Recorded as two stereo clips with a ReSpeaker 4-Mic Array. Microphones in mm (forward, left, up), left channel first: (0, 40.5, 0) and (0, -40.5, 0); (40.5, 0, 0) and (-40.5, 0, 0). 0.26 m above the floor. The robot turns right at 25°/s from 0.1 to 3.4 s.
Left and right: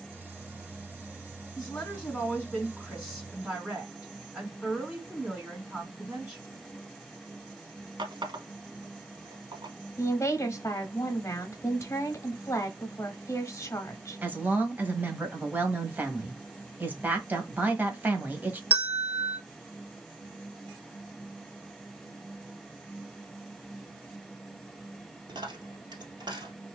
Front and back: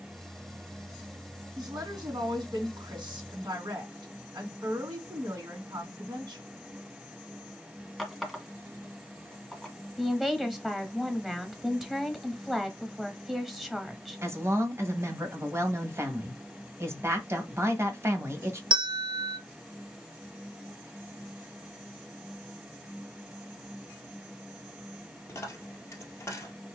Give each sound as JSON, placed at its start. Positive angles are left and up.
{"t": 1.6, "sound": "a woman speaking", "azimuth_deg": 160, "distance_m": 2.5}
{"t": 8.0, "sound": "a running tap", "azimuth_deg": -90, "distance_m": 1.3}
{"t": 10.0, "sound": "a woman speaking", "azimuth_deg": 105, "distance_m": 1.3}
{"t": 14.2, "sound": "a woman speaking", "azimuth_deg": -145, "distance_m": 1.5}
{"t": 18.7, "sound": "a bell", "azimuth_deg": -160, "distance_m": 2.5}
{"t": 25.3, "sound": "a dropped coin", "azimuth_deg": -60, "distance_m": 1.5}